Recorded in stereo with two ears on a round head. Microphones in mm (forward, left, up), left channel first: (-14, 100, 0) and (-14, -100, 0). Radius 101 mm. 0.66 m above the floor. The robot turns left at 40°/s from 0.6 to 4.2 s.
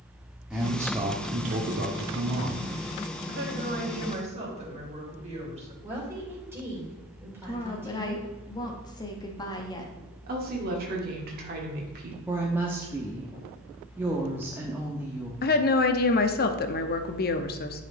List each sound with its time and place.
0.5 s a man speaking: 5° right, 1.0 m; by 2.7 s 90° right, 1.0 m
3.3 s a woman speaking: 110° right, 3 m; by 5.7 s 145° right, 3 m
5.8 s a woman speaking: 10° right (ahead or behind), 2.5 m
7.4 s a woman speaking: 20° left (ahead or behind), 1.1 m
10.3 s a woman speaking: 40° right (ahead or behind), 1.5 m
12.3 s a woman speaking: 10° right (ahead or behind), 0.8 m
15.4 s a woman speaking: 45° left (ahead or behind), 0.7 m